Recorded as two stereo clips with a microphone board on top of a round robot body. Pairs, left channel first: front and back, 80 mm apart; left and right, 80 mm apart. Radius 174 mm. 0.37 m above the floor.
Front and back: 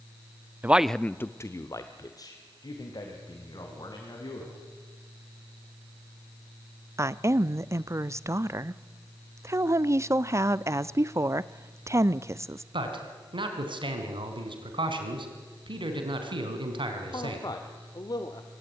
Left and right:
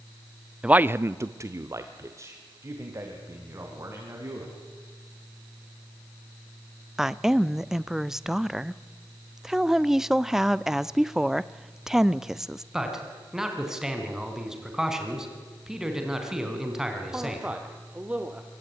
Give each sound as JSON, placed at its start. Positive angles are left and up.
{"t": 0.6, "sound": "a man speaking", "azimuth_deg": -155, "distance_m": 0.8}
{"t": 7.0, "sound": "a woman speaking", "azimuth_deg": -170, "distance_m": 0.9}
{"t": 12.7, "sound": "a man speaking", "azimuth_deg": -175, "distance_m": 4.0}
{"t": 17.1, "sound": "a man speaking", "azimuth_deg": -20, "distance_m": 1.9}